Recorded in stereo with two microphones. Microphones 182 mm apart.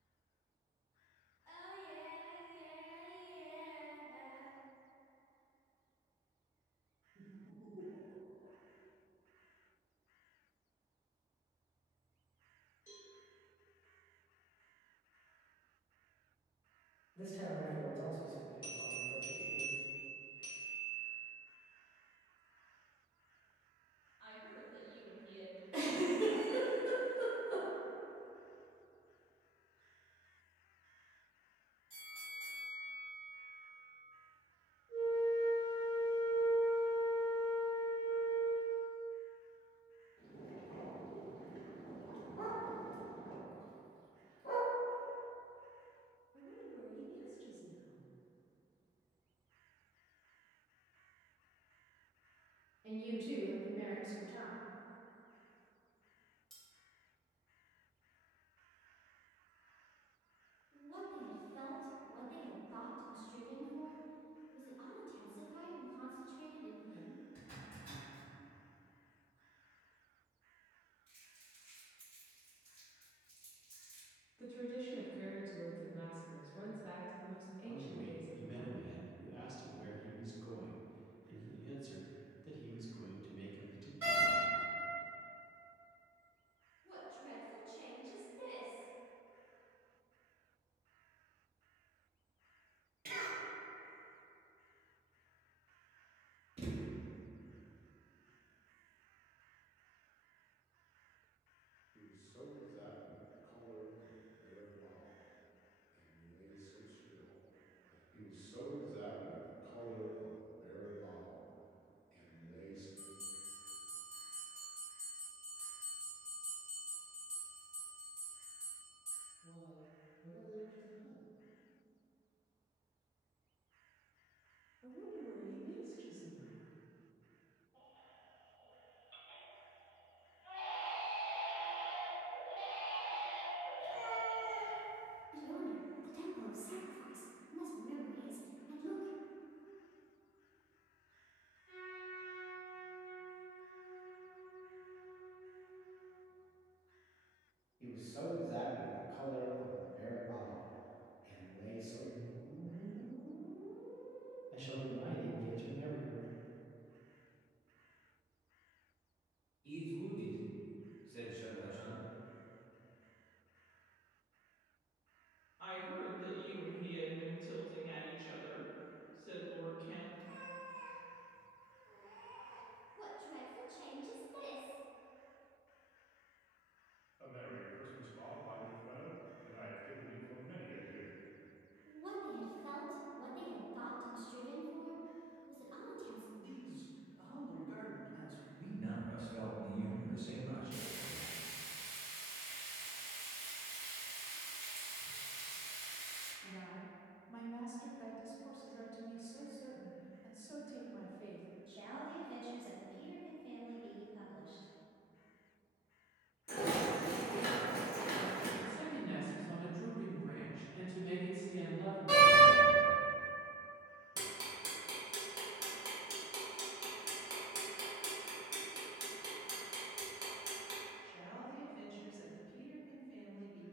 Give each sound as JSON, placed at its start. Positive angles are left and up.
{"t": 1.4, "sound": "singing", "side_deg": 15, "distance_m": 1.2}
{"t": 7.2, "sound": "laughter", "side_deg": -40, "distance_m": 0.5}
{"t": 12.9, "sound": "a cowbell", "side_deg": -15, "distance_m": 1.0}
{"t": 17.1, "sound": "a man speaking", "side_deg": 10, "distance_m": 1.8}
{"t": 18.6, "sound": "a bell", "side_deg": 25, "distance_m": 0.8}
{"t": 24.2, "sound": "a woman speaking", "side_deg": 25, "distance_m": 1.4}
{"t": 25.7, "sound": "a giggle", "side_deg": -5, "distance_m": 1.4}
{"t": 31.9, "sound": "a bell", "side_deg": 30, "distance_m": 1.2}
{"t": 34.9, "sound": "a flute", "side_deg": -30, "distance_m": 0.8}
{"t": 40.2, "sound": "boiling", "side_deg": 65, "distance_m": 0.8}
{"t": 42.4, "sound": "a dog barking", "side_deg": 55, "distance_m": 0.5}
{"t": 46.3, "sound": "a woman speaking", "side_deg": -40, "distance_m": 0.5}
{"t": 52.8, "sound": "a woman speaking", "side_deg": -40, "distance_m": 0.7}
{"t": 56.5, "sound": "cutlery clinking", "side_deg": 0, "distance_m": 0.6}
{"t": 60.7, "sound": "a woman speaking", "side_deg": 10, "distance_m": 1.9}
{"t": 67.3, "sound": "a zipper", "side_deg": 10, "distance_m": 1.9}
{"t": 71.1, "sound": "crumpling", "side_deg": 5, "distance_m": 2.0}
{"t": 74.4, "sound": "a woman speaking", "side_deg": -5, "distance_m": 0.8}
{"t": 77.7, "sound": "a man speaking", "side_deg": 0, "distance_m": 0.7}
{"t": 84.0, "sound": "a door slam", "side_deg": -15, "distance_m": 1.4}
{"t": 86.8, "sound": "a woman speaking", "side_deg": 10, "distance_m": 2.0}
{"t": 93.0, "sound": "a cough", "side_deg": -55, "distance_m": 0.5}
{"t": 96.6, "sound": "a thud", "side_deg": -35, "distance_m": 0.5}
{"t": 101.9, "sound": "a man speaking", "side_deg": 15, "distance_m": 0.6}
{"t": 108.1, "sound": "a man speaking", "side_deg": 5, "distance_m": 1.5}
{"t": 113.0, "sound": "a bell", "side_deg": 20, "distance_m": 1.9}
{"t": 119.4, "sound": "a man speaking", "side_deg": 5, "distance_m": 0.6}
{"t": 124.8, "sound": "a woman speaking", "side_deg": 20, "distance_m": 1.3}
{"t": 127.7, "sound": "a baby crying", "side_deg": 20, "distance_m": 1.0}
{"t": 133.8, "sound": "a cat meowing", "side_deg": 20, "distance_m": 1.6}
{"t": 135.3, "sound": "a woman speaking", "side_deg": 15, "distance_m": 1.2}
{"t": 141.7, "sound": "a trumpet", "side_deg": -55, "distance_m": 0.7}
{"t": 147.8, "sound": "a man speaking", "side_deg": 55, "distance_m": 1.0}
{"t": 152.1, "sound": "a whoosh", "side_deg": 20, "distance_m": 1.6}
{"t": 154.5, "sound": "a man speaking", "side_deg": -40, "distance_m": 0.6}
{"t": 159.6, "sound": "a man speaking", "side_deg": 15, "distance_m": 1.1}
{"t": 165.6, "sound": "a woman speaking", "side_deg": 50, "distance_m": 1.2}
{"t": 170.2, "sound": "a cat meowing", "side_deg": -85, "distance_m": 0.6}
{"t": 172.9, "sound": "a woman speaking", "side_deg": 25, "distance_m": 0.7}
{"t": 177.2, "sound": "a man speaking", "side_deg": 10, "distance_m": 1.6}
{"t": 181.9, "sound": "a woman speaking", "side_deg": -30, "distance_m": 0.6}
{"t": 186.4, "sound": "a man speaking", "side_deg": -30, "distance_m": 1.0}
{"t": 188.6, "sound": "a man speaking", "side_deg": -55, "distance_m": 0.7}
{"t": 190.7, "sound": "frying", "side_deg": -55, "distance_m": 0.6}
{"t": 196.4, "sound": "a woman speaking", "side_deg": 15, "distance_m": 0.5}
{"t": 201.7, "sound": "a woman speaking", "side_deg": -30, "distance_m": 0.7}
{"t": 206.5, "sound": "a rattle", "side_deg": 55, "distance_m": 0.5}
{"t": 208.6, "sound": "a woman speaking", "side_deg": -20, "distance_m": 1.4}
{"t": 212.1, "sound": "a door slam", "side_deg": 20, "distance_m": 1.1}
{"t": 214.2, "sound": "ticking", "side_deg": -20, "distance_m": 0.5}
{"t": 221.0, "sound": "a woman speaking", "side_deg": 5, "distance_m": 1.5}